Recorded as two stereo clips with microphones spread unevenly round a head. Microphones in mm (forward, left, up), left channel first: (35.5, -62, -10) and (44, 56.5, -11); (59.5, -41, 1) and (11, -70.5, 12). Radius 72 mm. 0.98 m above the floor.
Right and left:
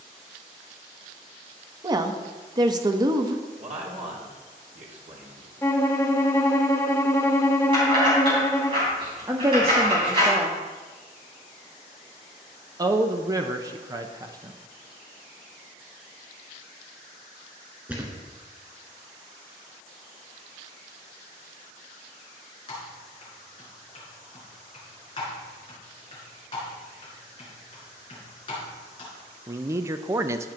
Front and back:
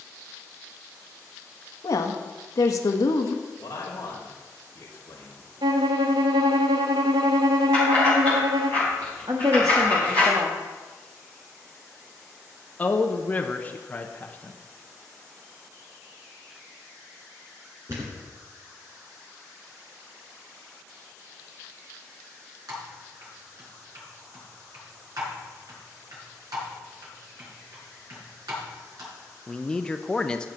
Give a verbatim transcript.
Well, there's the Louvre. What I want, he explained. I'm getting so much fun. Oh, the river, she cried passionately. We need your coordinates.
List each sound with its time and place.
1.8 s a woman speaking: 30° left, 1.2 m
3.6 s a man speaking: 65° left, 2.5 m
5.6 s a violin: 170° right, 0.5 m
7.7 s keys jangling: 145° left, 4.5 m
9.3 s a woman speaking: 160° left, 1.1 m
12.8 s a man speaking: 45° left, 0.7 m
17.9 s a thud: 165° left, 1.8 m
22.7 s typing on a keyboard: 155° right, 4.5 m
29.5 s a man speaking: 55° left, 0.5 m